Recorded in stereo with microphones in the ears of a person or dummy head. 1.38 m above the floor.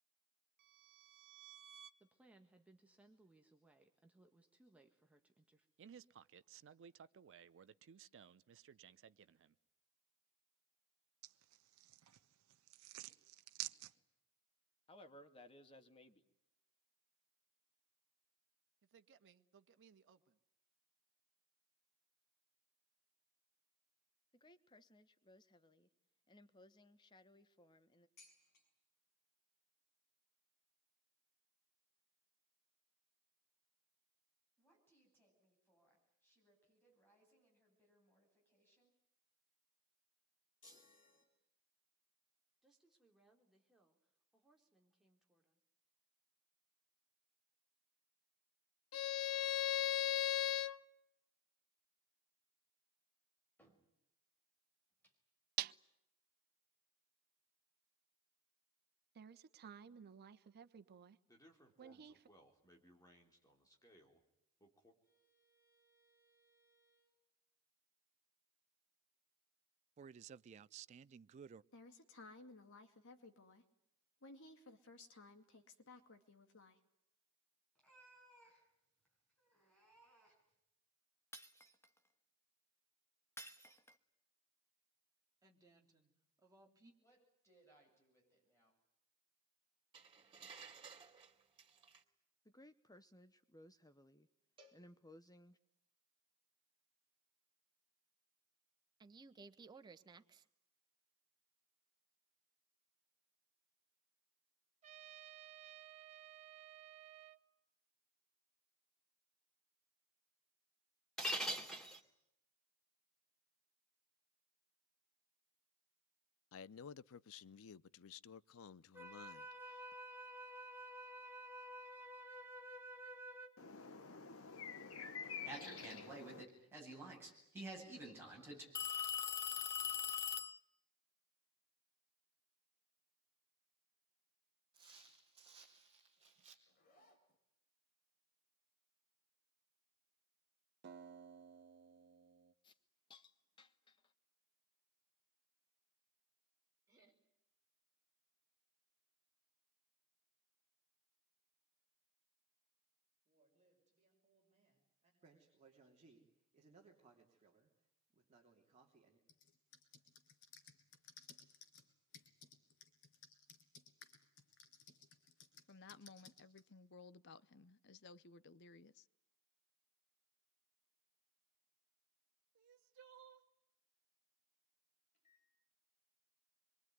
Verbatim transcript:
The plan had been to send Louise away until it was too late for her to interfere. In his pocket, snugly tucked away, were the two stones Mister Jenks had given him. However, that is as it may be. If they get me, they'll get me in the open. The great personage rose heavily, an imposing, shadowy form in the... What do you take me for? She repeated, rising in her bitter mortification. Just as we rounded the hill, a horseman came toward us. There is a time in the life of every boy the different when forms he of wealth may be ranged on a scale of cor- For it is of the outstanding good or There is a time in the life of every boy when he for the first time takes the backward view of life. And Danton, of all people, what did I do with it now? The great personage rose heavily, an imposing... And you gave the orders, Max. I had no other purpose in view but to restore calm to her mind. Hatcher can play with it as he likes. He has even time to... T- War lived to be an old man. French La Jangie is another potted thriller with not only coffee and... From that moment, everything whirled about him as though he were delirious. Please don't.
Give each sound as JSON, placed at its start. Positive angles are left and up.
{"t": 0.6, "sound": "a violin", "side_deg": -55, "distance_m": 1.0}
{"t": 2.0, "sound": "a woman speaking", "side_deg": 0, "distance_m": 1.5}
{"t": 5.8, "sound": "a man speaking", "side_deg": -60, "distance_m": 0.9}
{"t": 11.2, "sound": "tearing paper", "side_deg": -75, "distance_m": 1.1}
{"t": 14.9, "sound": "a man speaking", "side_deg": 35, "distance_m": 1.8}
{"t": 18.8, "sound": "a man speaking", "side_deg": -65, "distance_m": 1.4}
{"t": 24.3, "sound": "a woman speaking", "side_deg": 25, "distance_m": 1.5}
{"t": 28.2, "sound": "dishes clattering", "side_deg": 55, "distance_m": 8.5}
{"t": 34.6, "sound": "a woman speaking", "side_deg": 10, "distance_m": 10.0}
{"t": 40.6, "sound": "a chime", "side_deg": 40, "distance_m": 3.5}
{"t": 42.6, "sound": "a woman speaking", "side_deg": 5, "distance_m": 3.5}
{"t": 48.9, "sound": "a violin", "side_deg": 75, "distance_m": 0.7}
{"t": 53.6, "sound": "a cupboard door", "side_deg": 10, "distance_m": 4.5}
{"t": 55.6, "sound": "a snare drum", "side_deg": -50, "distance_m": 0.6}
{"t": 59.1, "sound": "a woman speaking", "side_deg": -55, "distance_m": 1.2}
{"t": 61.3, "sound": "a man speaking", "side_deg": 20, "distance_m": 4.0}
{"t": 65.0, "sound": "a violin", "side_deg": 20, "distance_m": 8.0}
{"t": 70.0, "sound": "a man speaking", "side_deg": -35, "distance_m": 0.5}
{"t": 71.7, "sound": "a woman speaking", "side_deg": 65, "distance_m": 2.5}
{"t": 77.8, "sound": "a cat meowing", "side_deg": 10, "distance_m": 8.0}
{"t": 81.3, "sound": "breaking glass", "side_deg": 15, "distance_m": 1.1}
{"t": 85.4, "sound": "a woman speaking", "side_deg": -15, "distance_m": 3.5}
{"t": 87.0, "sound": "a woman speaking", "side_deg": 20, "distance_m": 9.0}
{"t": 89.9, "sound": "cutlery clinking", "side_deg": -25, "distance_m": 2.5}
{"t": 92.5, "sound": "a woman speaking", "side_deg": 20, "distance_m": 0.8}
{"t": 94.6, "sound": "a cowbell", "side_deg": -20, "distance_m": 4.0}
{"t": 99.0, "sound": "a woman speaking", "side_deg": -25, "distance_m": 1.4}
{"t": 104.8, "sound": "a trumpet", "side_deg": -35, "distance_m": 1.5}
{"t": 111.2, "sound": "breaking glass", "side_deg": 5, "distance_m": 2.0}
{"t": 116.5, "sound": "a man speaking", "side_deg": 75, "distance_m": 0.6}
{"t": 118.9, "sound": "a flute", "side_deg": -10, "distance_m": 2.0}
{"t": 123.6, "sound": "a bird", "side_deg": 65, "distance_m": 1.2}
{"t": 125.5, "sound": "a man speaking", "side_deg": -10, "distance_m": 9.0}
{"t": 128.8, "sound": "a phone ringing", "side_deg": 20, "distance_m": 0.6}
{"t": 134.7, "sound": "footsteps", "side_deg": -20, "distance_m": 4.0}
{"t": 136.7, "sound": "a zipper", "side_deg": 50, "distance_m": 4.0}
{"t": 140.8, "sound": "a guitar", "side_deg": -50, "distance_m": 1.1}
{"t": 142.6, "sound": "a hiss", "side_deg": 30, "distance_m": 1.3}
{"t": 146.9, "sound": "laughter", "side_deg": -15, "distance_m": 4.5}
{"t": 153.2, "sound": "a woman speaking", "side_deg": -30, "distance_m": 6.5}
{"t": 155.2, "sound": "a man speaking", "side_deg": -30, "distance_m": 3.0}
{"t": 159.3, "sound": "typing on a keyboard", "side_deg": 65, "distance_m": 3.0}
{"t": 165.7, "sound": "a woman speaking", "side_deg": 60, "distance_m": 0.9}
{"t": 172.6, "sound": "crying", "side_deg": -60, "distance_m": 1.6}
{"t": 175.1, "sound": "a microwave", "side_deg": 40, "distance_m": 9.5}